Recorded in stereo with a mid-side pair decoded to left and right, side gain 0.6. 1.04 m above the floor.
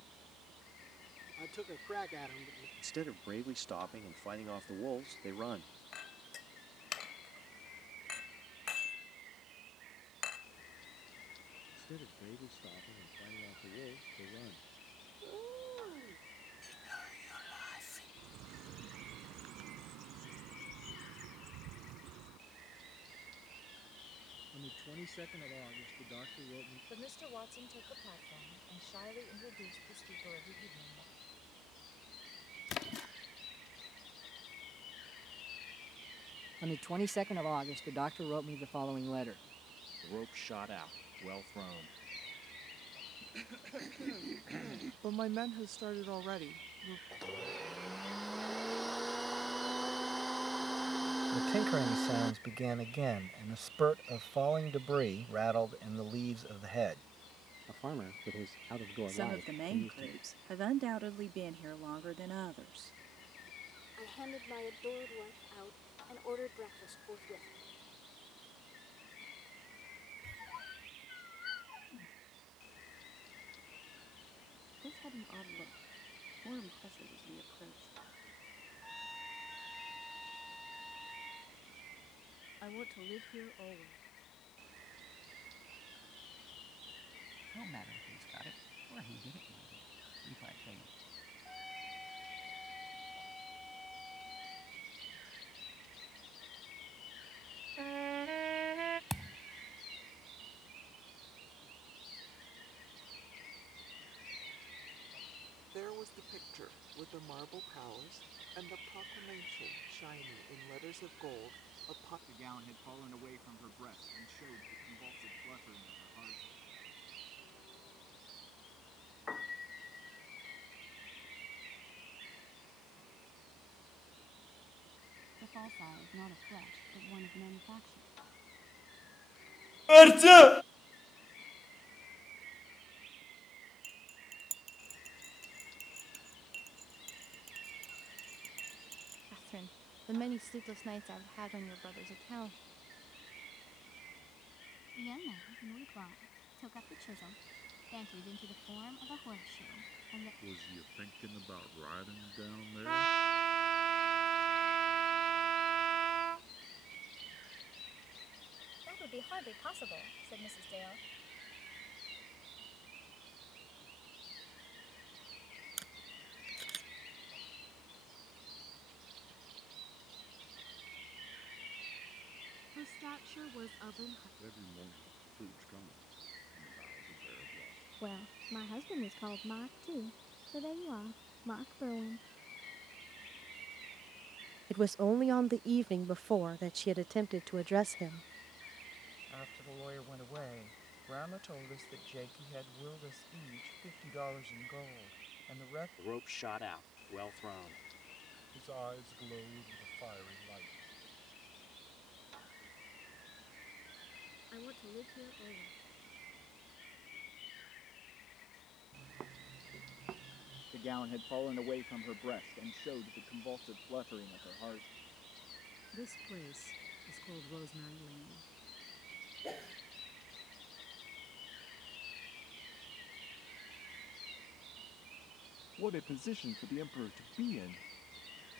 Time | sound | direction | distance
1.4 | a man speaking | 5° right | ?
2.8 | a man speaking | 40° right | ?
5.9 | a clink | 45° left | ?
11.7 | a man speaking | 65° left | ?
15.2 | a cat meowing | 55° right | ?
16.6 | whispering | 25° left | ?
18.2 | a bird | 65° right | ?
24.5 | a man speaking | 15° left | ?
26.9 | a woman speaking | 35° left | ?
32.7 | a splash | 50° left | ?
36.6 | a man speaking | 15° right | ?
40.0 | a man speaking | 45° right | ?
43.2 | throat clearing | 20° right | ?
45.0 | a woman speaking | 65° right | ?
47.1 | a blender | 5° right | ?
51.3 | a man speaking | 30° right | ?
57.7 | a man speaking | 35° right | ?
59.1 | a woman speaking | 55° right | ?
64.0 | a woman speaking | 35° left | ?
70.2 | a squeak | 50° left | ?
74.8 | a woman speaking | 5° left | ?
78.8 | a trumpet | 5° left | ?
82.6 | a woman speaking | 65° left | ?
87.5 | a man speaking | 5° right | ?
91.5 | a trumpet | 10° left | ?
97.8 | a trumpet | 45° right | ?
99.1 | a thud | straight ahead | ?
105.7 | a woman speaking | 65° right | ?
112.3 | a man speaking | 45° right | ?
119.3 | a piano | 25° left | ?
125.4 | a woman speaking | 55° right | ?
129.9 | a scream | 15° left | ?
133.8 | cutlery clinking | 30° right | ?
139.3 | a woman speaking | 35° right | ?
145.0 | a woman speaking | 30° left | ?
150.4 | a man speaking | 10° right | ?
152.8 | a trumpet | 45° right | ?
158.9 | a woman speaking | 25° left | ?
165.8 | a camera shutter | 25° right | ?
172.8 | a woman speaking | 45° right | ?
174.4 | a man speaking | 20° right | ?
178.0 | a woman speaking | 5° left | ?
184.7 | a woman speaking | 40° right | ?
189.3 | a woman speaking | 5° right | ?
196.0 | a man speaking | 40° left | ?
198.5 | a man speaking | 25° right | ?
204.5 | a woman speaking | 50° left | ?
208.9 | footsteps | 45° right | ?
210.7 | a man speaking | 55° left | ?
215.9 | a woman speaking | 10° left | ?
219.4 | a whoosh | 10° left | ?
225.8 | a man speaking | 65° left | ?